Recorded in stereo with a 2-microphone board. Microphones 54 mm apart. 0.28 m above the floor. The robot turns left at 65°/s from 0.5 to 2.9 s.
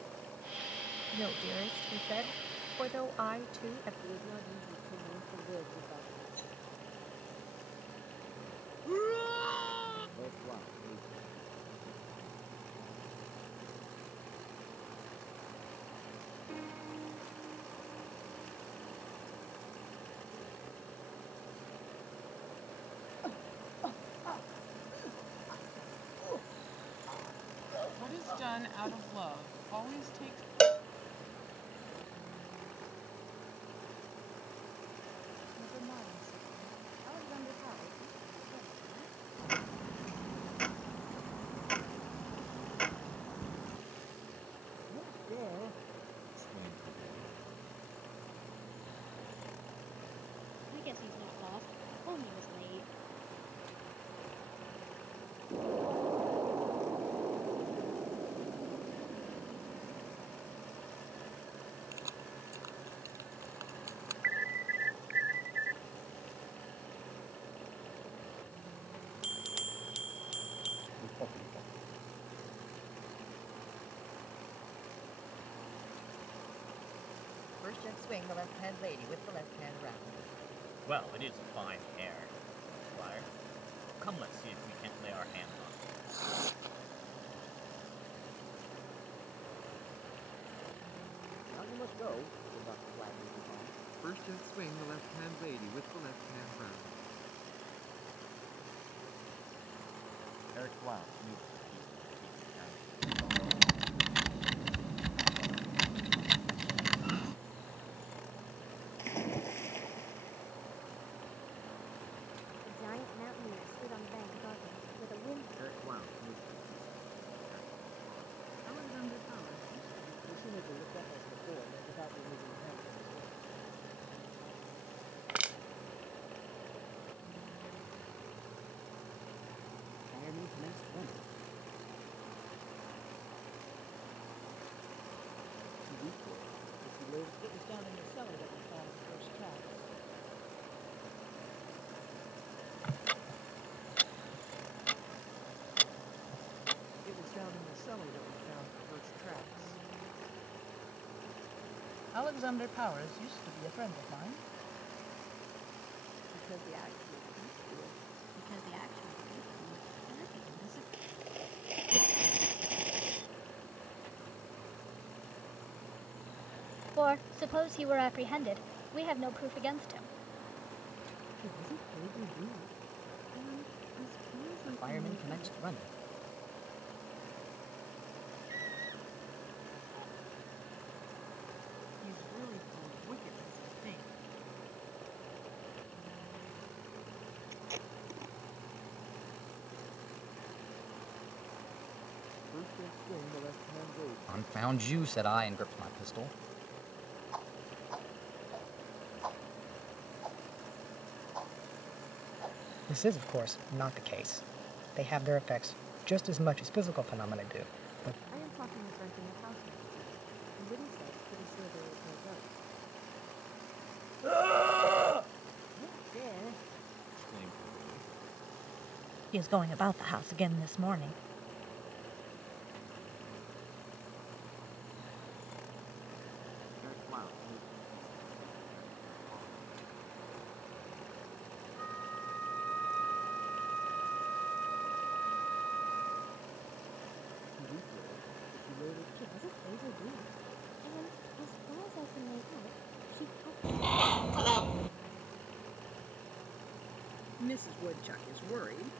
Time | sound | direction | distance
1.1 | a woman speaking | 10° right (ahead or behind) | ?
4.0 | a woman speaking | 30° right (ahead or behind) | ?
6.3 | a rattle | 40° left (ahead or behind) | ?
8.8 | a shout | 20° left (ahead or behind) | ?
10.2 | a man speaking | 45° left (ahead or behind) | ?
16.5 | a piano | 25° right (ahead or behind) | ?
23.2 | a shout | 40° left (ahead or behind) | ?
28.0 | a woman speaking | 10° right (ahead or behind) | ?
30.6 | a cowbell | 20° left (ahead or behind) | ?
35.6 | a woman speaking | 15° left (ahead or behind) | ?
37.0 | a woman speaking | 80° right | ?
39.4 | ticking | 20° left (ahead or behind) | ?
44.9 | a man speaking | 65° right (ahead or behind) | ?
50.7 | a woman speaking | 40° right (ahead or behind) | ?
55.5 | an explosion | 60° right (ahead or behind) | ?
61.9 | keys jangling | 70° right (ahead or behind) | ?
64.2 | an alarm | 30° right (ahead or behind) | ?
69.2 | a bell | 10° right (ahead or behind) | ?
71.0 | a man speaking | 25° left (ahead or behind) | ?
77.6 | a woman speaking | 25° left (ahead or behind) | ?
80.9 | a man speaking | 20° right (ahead or behind) | ?
86.1 | tearing paper | 70° right (ahead or behind) | ?
91.5 | a man speaking | 50° left (ahead or behind) | ?
94.0 | a woman speaking | 35° left (ahead or behind) | ?
100.5 | a man speaking | 10° left (ahead or behind) | ?
103.0 | typing on a keyboard | 10° right (ahead or behind) | ?
109.0 | a splash | 55° left (ahead or behind) | ?
112.6 | a woman speaking | 35° left (ahead or behind) | ?
115.6 | a man speaking | 60° right (ahead or behind) | ?
118.7 | a woman speaking | 5° right (ahead or behind) | ?
120.3 | a man speaking | 60° left (ahead or behind) | ?
125.3 | crushing | 25° right (ahead or behind) | ?
130.0 | a man speaking | 60° right (ahead or behind) | ?
135.9 | a man speaking | 40° left (ahead or behind) | ?
137.4 | a man speaking | 25° left (ahead or behind) | ?
142.8 | ticking | 30° left (ahead or behind) | ?
147.1 | a man speaking | 5° left (ahead or behind) | ?
152.1 | a woman speaking | 15° right (ahead or behind) | ?
156.3 | a woman speaking | 10° right (ahead or behind) | ?
158.4 | a woman speaking | 5° left (ahead or behind) | ?
160.9 | a dropped coin | 30° right (ahead or behind) | ?
167.0 | a woman speaking | 20° right (ahead or behind) | ?
171.4 | a woman speaking | 55° right (ahead or behind) | ?
174.7 | a man speaking | 20° left (ahead or behind) | ?
178.5 | a scream | 80° right | ?
182.0 | a woman speaking | 40° right (ahead or behind) | ?
187.5 | tape being pulled | 70° right (ahead or behind) | ?
192.5 | a woman speaking | 40° left (ahead or behind) | ?
194.3 | a man speaking | 15° left (ahead or behind) | ?
197.3 | a whoosh | 20° right (ahead or behind) | ?
202.9 | a man speaking | 20° right (ahead or behind) | ?
208.3 | a woman speaking | 40° right (ahead or behind) | ?
214.2 | a scream | 35° right (ahead or behind) | ?
215.8 | a man speaking | 20° left (ahead or behind) | ?
219.3 | a woman speaking | 25° right (ahead or behind) | ?
226.8 | a man speaking | 65° right (ahead or behind) | ?
231.8 | a flute | 25° left (ahead or behind) | ?
237.6 | a man speaking | 55° left (ahead or behind) | ?
239.2 | a woman speaking | 45° left (ahead or behind) | ?
243.6 | a bird | 20° left (ahead or behind) | ?
247.4 | a woman speaking | 35° left (ahead or behind) | ?